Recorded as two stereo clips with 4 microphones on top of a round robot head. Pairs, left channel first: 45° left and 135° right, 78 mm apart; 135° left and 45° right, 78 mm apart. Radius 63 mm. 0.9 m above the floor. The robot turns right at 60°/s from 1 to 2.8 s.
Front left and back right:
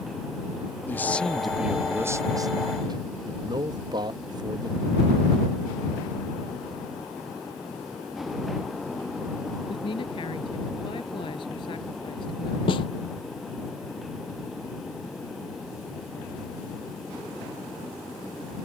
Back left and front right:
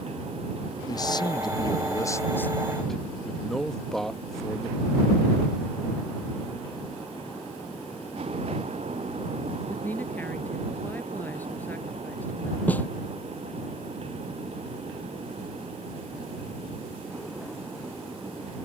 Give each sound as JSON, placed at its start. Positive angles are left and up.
{"t": 0.9, "sound": "a man speaking", "azimuth_deg": 110}
{"t": 9.7, "sound": "a woman speaking", "azimuth_deg": 65}
{"t": 12.7, "sound": "a snare drum", "azimuth_deg": 60}